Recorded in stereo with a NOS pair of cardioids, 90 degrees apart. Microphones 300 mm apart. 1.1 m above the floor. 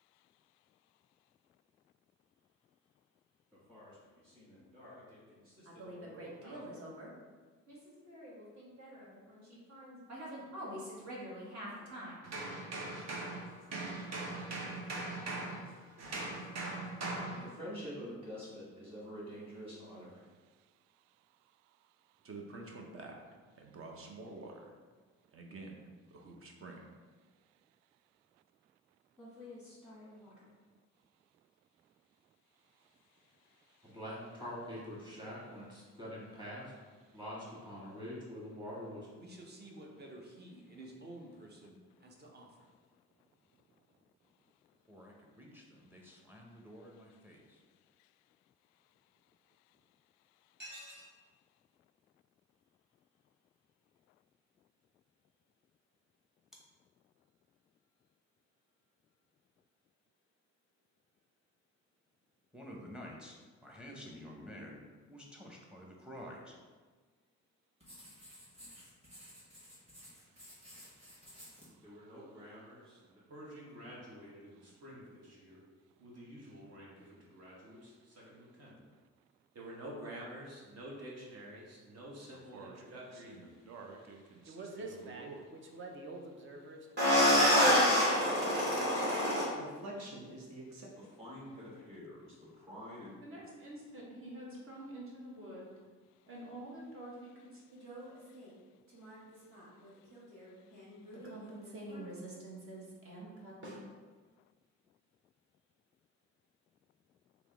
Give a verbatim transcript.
So far as can be seen in the dark, it consisted I believe a great deal is over. Missus Berry will think better of it when she finds... I haven't always since regularly half the time. The friendship of a despot is ever a dangerous honor. So the prince went back and brought some more water, and again the hoop spring. Lovely as starry water. A black tar-papered shack whence gutted path lodged upon a ridge where the water was. We shall see what better he, in his own person, has to offer. Before I could reach them, they slammed the door in my face. One of the knights, a handsome young man, was touched by the cries. There were no grammars, and the Pershing graduated in the spring of this year with the usual rank given to graduates, second lieutenant. There were no grammars, no dictionaries, no simple introductory. It was this fact which led the old observers. Reflection is the accept of fine head hairs, the pride and... The next instant he had sprung into the wood, and all that Dorothy could see... He drove a stake to mark the spot where the killdeer and... The compensating resistances and cutting.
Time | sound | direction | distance
3.5 | a man speaking | 5° right | 1.7 m
5.7 | a woman speaking | 50° right | 1.1 m
7.7 | a woman speaking | 60° right | 1.7 m
10.1 | a woman speaking | 65° right | 1.3 m
12.2 | hammering | 60° right | 0.9 m
17.3 | a man speaking | 20° right | 1.8 m
22.2 | a man speaking | 45° right | 0.7 m
29.2 | a woman speaking | 5° right | 1.2 m
33.8 | a man speaking | 15° right | 1.7 m
39.2 | a man speaking | 35° right | 0.8 m
44.9 | a man speaking | 5° right | 0.7 m
50.6 | dishes clattering | 35° right | 0.9 m
56.5 | chewing | straight ahead | 0.8 m
62.5 | a man speaking | 5° right | 0.9 m
67.8 | writing | 20° right | 1.5 m
71.8 | a man speaking | 15° right | 1.6 m
73.3 | a man speaking | 55° right | 1.5 m
79.5 | a man speaking | 55° right | 1.2 m
82.3 | a man speaking | 65° right | 0.6 m
84.5 | a man speaking | 40° right | 0.6 m
87.0 | a drill | 35° right | 1.5 m
89.6 | a man speaking | 60° right | 1.1 m
91.0 | a man speaking | 20° right | 1.6 m
93.2 | a woman speaking | 45° right | 1.3 m
97.7 | a woman speaking | 60° right | 1.8 m
101.1 | a woman speaking | 50° right | 1.2 m
103.6 | a snare drum | 40° right | 1.1 m